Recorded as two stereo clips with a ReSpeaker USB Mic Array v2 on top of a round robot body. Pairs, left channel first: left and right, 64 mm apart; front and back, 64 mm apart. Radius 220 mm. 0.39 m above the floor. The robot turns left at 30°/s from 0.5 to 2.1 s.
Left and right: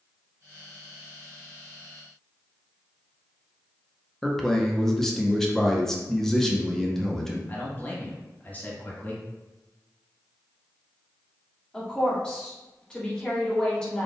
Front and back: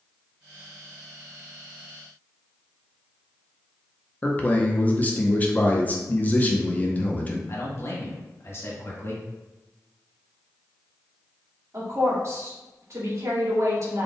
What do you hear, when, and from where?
4.2 s a man speaking: 15° left, 1.0 m
7.5 s a man speaking: 35° left, 1.6 m
11.7 s a woman speaking: 165° left, 2.0 m